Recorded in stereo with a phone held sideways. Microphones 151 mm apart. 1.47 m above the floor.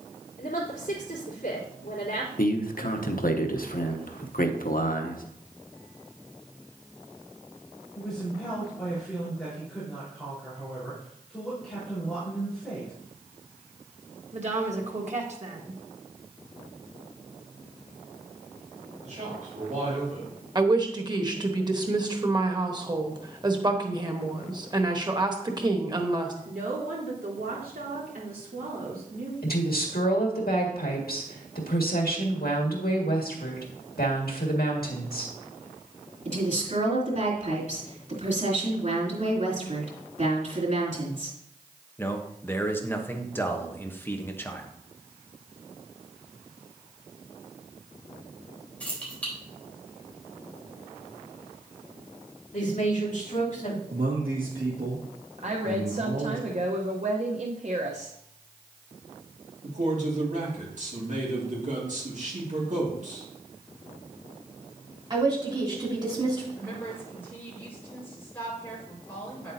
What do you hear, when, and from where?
0.4 s a woman speaking: 65° left (ahead or behind), 3.5 m
2.4 s a man speaking: 70° left (ahead or behind), 0.9 m
8.0 s a woman speaking: 5° left (ahead or behind), 4 m
14.3 s a woman speaking: 50° right (ahead or behind), 1.5 m
19.0 s a man speaking: 55° right (ahead or behind), 5 m
20.6 s a woman speaking: 30° right (ahead or behind), 1.2 m
26.4 s a woman speaking: 70° right (ahead or behind), 3 m
29.4 s a woman speaking: 85° left, 2.0 m
36.2 s a woman speaking: 55° right (ahead or behind), 3 m
42.0 s a man speaking: 15° left (ahead or behind), 1.0 m
48.8 s keys jangling: 10° left (ahead or behind), 4 m
52.5 s a man speaking: 55° left (ahead or behind), 3 m
53.9 s a man speaking: 75° right (ahead or behind), 1.7 m
55.4 s a woman speaking: 50° right (ahead or behind), 0.9 m
59.6 s a man speaking: 55° right (ahead or behind), 2.5 m
65.1 s a woman speaking: 30° right (ahead or behind), 3 m
66.5 s a woman speaking: 15° left (ahead or behind), 5 m